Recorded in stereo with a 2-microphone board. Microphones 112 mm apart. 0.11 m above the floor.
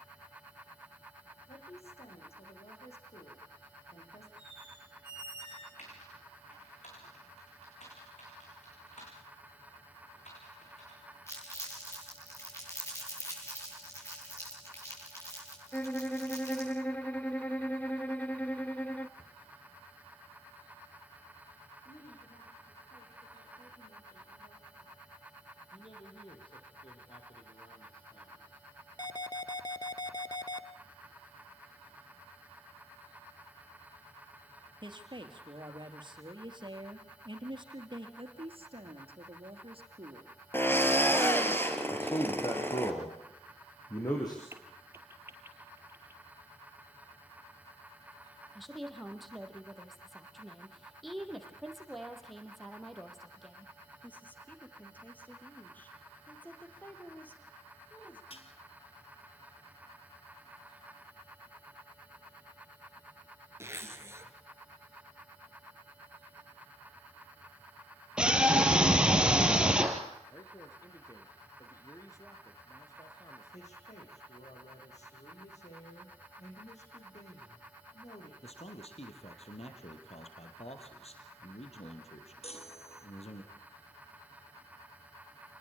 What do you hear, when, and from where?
1.5 s a woman speaking: 60° left (ahead or behind), 6.5 m
4.4 s a squeak: 40° left (ahead or behind), 8.5 m
5.8 s typing on a keyboard: 80° left, 9 m
11.3 s crumpling: 25° left (ahead or behind), 5 m
15.7 s a violin: 15° left (ahead or behind), 0.6 m
19.2 s a cupboard door: 5° left (ahead or behind), 2.5 m
21.9 s a woman speaking: 70° left (ahead or behind), 7.5 m
25.7 s a man speaking: 50° left (ahead or behind), 4 m
29.0 s an alarm: 35° left (ahead or behind), 1.0 m
34.8 s a man speaking: 40° right (ahead or behind), 3 m
38.2 s a woman speaking: 55° right (ahead or behind), 3 m
40.5 s a drill: 20° left (ahead or behind), 2.5 m
41.9 s a man speaking: 35° left (ahead or behind), 4.5 m
44.5 s a crack: 20° right (ahead or behind), 2.5 m
48.5 s a woman speaking: centre (ahead or behind), 3.5 m
54.0 s a woman speaking: 15° left (ahead or behind), 3 m
58.3 s dishes clattering: 55° left (ahead or behind), 1.9 m
63.6 s a zipper: 25° right (ahead or behind), 2 m
68.2 s a scream: 5° right (ahead or behind), 2.5 m
70.3 s a man speaking: 30° left (ahead or behind), 2 m
73.5 s a man speaking: 75° left (ahead or behind), 6.5 m
78.4 s a man speaking: 65° left (ahead or behind), 3 m
82.4 s a chime: 60° left (ahead or behind), 2 m